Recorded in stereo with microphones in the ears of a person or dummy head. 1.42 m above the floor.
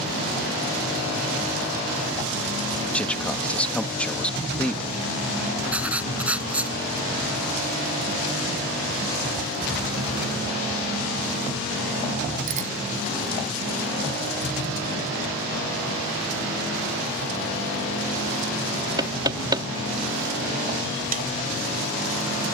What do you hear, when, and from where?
2.9 s a man speaking: 5° left (ahead or behind)
5.7 s writing: 5° right (ahead or behind)
12.5 s a bicycle bell: 40° right (ahead or behind)
19.0 s knocking: 20° right (ahead or behind)
21.1 s a snare drum: 40° right (ahead or behind)